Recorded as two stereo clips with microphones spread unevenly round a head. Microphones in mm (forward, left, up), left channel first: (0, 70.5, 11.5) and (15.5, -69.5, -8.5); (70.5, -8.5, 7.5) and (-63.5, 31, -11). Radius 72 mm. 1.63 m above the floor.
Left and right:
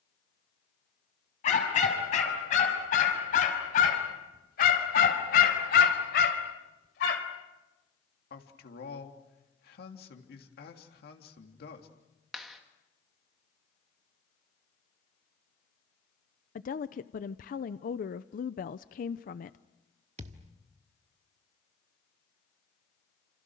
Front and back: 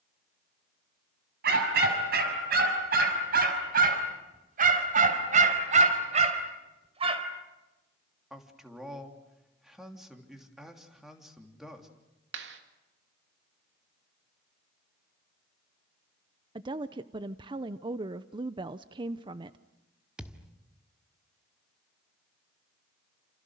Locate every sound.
1.4 s a dog barking: 140° left, 6 m; by 7.3 s 105° left, 3.5 m
8.3 s a man speaking: 75° left, 3 m
12.3 s a clap: 175° right, 2.5 m
16.6 s a woman speaking: 100° left, 0.6 m
20.2 s a thud: 105° right, 1.3 m